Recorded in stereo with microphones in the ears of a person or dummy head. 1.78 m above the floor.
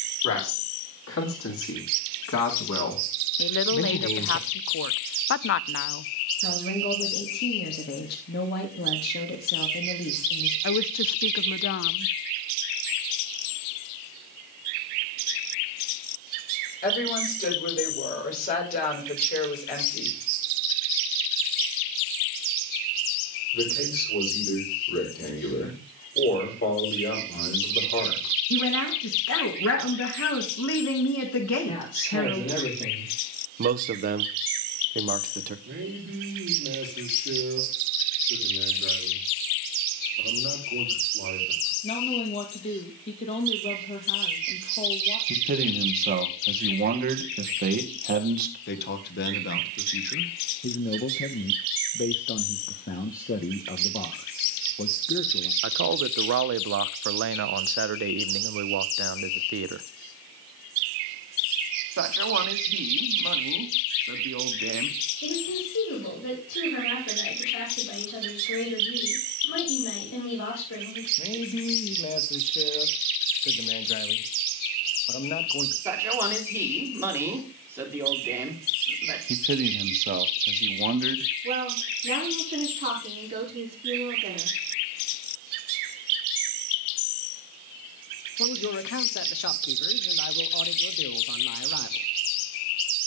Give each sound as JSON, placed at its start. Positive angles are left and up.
{"t": 0.2, "sound": "a man speaking", "side_deg": 70, "distance_m": 4.0}
{"t": 3.4, "sound": "a woman speaking", "side_deg": 65, "distance_m": 0.5}
{"t": 6.4, "sound": "a woman speaking", "side_deg": 65, "distance_m": 2.5}
{"t": 10.6, "sound": "a woman speaking", "side_deg": 50, "distance_m": 0.5}
{"t": 16.8, "sound": "a woman speaking", "side_deg": 55, "distance_m": 5.5}
{"t": 23.5, "sound": "a man speaking", "side_deg": 60, "distance_m": 8.5}
{"t": 28.5, "sound": "a woman speaking", "side_deg": 75, "distance_m": 2.0}
{"t": 31.7, "sound": "a man speaking", "side_deg": 45, "distance_m": 4.0}
{"t": 33.6, "sound": "a man speaking", "side_deg": -45, "distance_m": 1.0}
{"t": 35.6, "sound": "a man speaking", "side_deg": -60, "distance_m": 3.5}
{"t": 41.8, "sound": "a woman speaking", "side_deg": 40, "distance_m": 1.8}
{"t": 45.3, "sound": "a man speaking", "side_deg": -45, "distance_m": 1.8}
{"t": 48.7, "sound": "a man speaking", "side_deg": 70, "distance_m": 1.5}
{"t": 50.6, "sound": "a man speaking", "side_deg": 40, "distance_m": 0.6}
{"t": 55.6, "sound": "a man speaking", "side_deg": -75, "distance_m": 0.6}
{"t": 62.0, "sound": "a man speaking", "side_deg": -90, "distance_m": 1.3}
{"t": 65.2, "sound": "a woman speaking", "side_deg": 85, "distance_m": 6.0}
{"t": 71.2, "sound": "a man speaking", "side_deg": 35, "distance_m": 0.9}
{"t": 75.8, "sound": "a man speaking", "side_deg": -10, "distance_m": 4.0}
{"t": 79.3, "sound": "a man speaking", "side_deg": -45, "distance_m": 0.8}
{"t": 81.4, "sound": "a woman speaking", "side_deg": -25, "distance_m": 5.5}
{"t": 88.4, "sound": "a man speaking", "side_deg": 70, "distance_m": 0.9}